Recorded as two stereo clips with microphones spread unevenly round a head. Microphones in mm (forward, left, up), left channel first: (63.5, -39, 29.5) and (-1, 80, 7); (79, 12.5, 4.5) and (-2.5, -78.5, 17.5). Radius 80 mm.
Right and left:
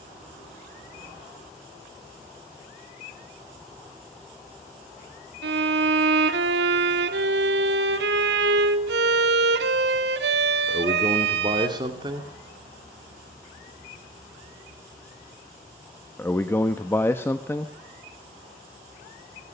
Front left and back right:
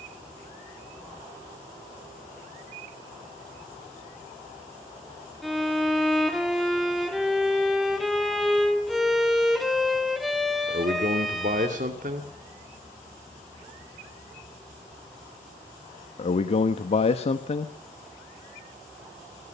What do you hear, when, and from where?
5.4 s a violin: 140° left, 1.1 m
10.7 s a man speaking: straight behind, 2.5 m
16.2 s a man speaking: 15° left, 1.0 m